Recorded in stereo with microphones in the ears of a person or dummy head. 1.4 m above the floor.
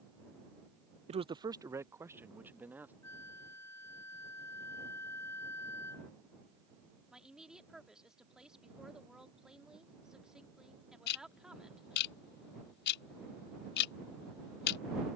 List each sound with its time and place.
1.1 s a man speaking: 35° right (ahead or behind); by 2.9 s 10° right (ahead or behind)
3.0 s a flute: 15° left (ahead or behind)
7.1 s a woman speaking: centre (ahead or behind)
11.1 s ticking: 55° left (ahead or behind)